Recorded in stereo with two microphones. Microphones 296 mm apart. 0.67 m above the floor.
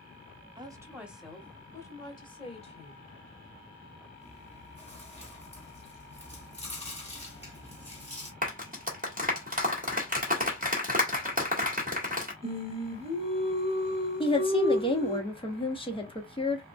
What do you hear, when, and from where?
0.6 s a woman speaking: 15° right (ahead or behind), 1.2 m; by 3.0 s 25° left (ahead or behind), 2 m
4.2 s chewing: 40° right (ahead or behind), 2.5 m
8.4 s a clap: 30° right (ahead or behind), 1.7 m
12.4 s singing: 20° right (ahead or behind), 1.9 m
14.2 s a woman speaking: 20° left (ahead or behind), 1.0 m